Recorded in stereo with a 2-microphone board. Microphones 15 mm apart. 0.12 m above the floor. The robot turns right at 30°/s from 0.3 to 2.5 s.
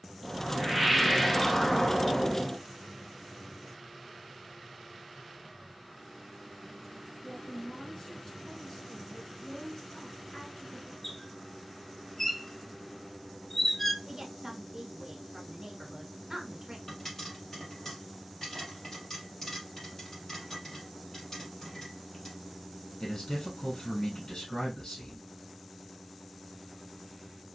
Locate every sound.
0.2 s a whoosh: 25° right, 1.0 m; by 2.6 s 40° left, 1.0 m
7.2 s a woman speaking: 40° left (ahead or behind), 1.8 m
11.0 s a squeak: 15° left (ahead or behind), 0.6 m
14.1 s a woman speaking: 20° right (ahead or behind), 1.3 m
16.9 s a pop: 25° left (ahead or behind), 3 m
23.0 s a man speaking: 55° left (ahead or behind), 3.5 m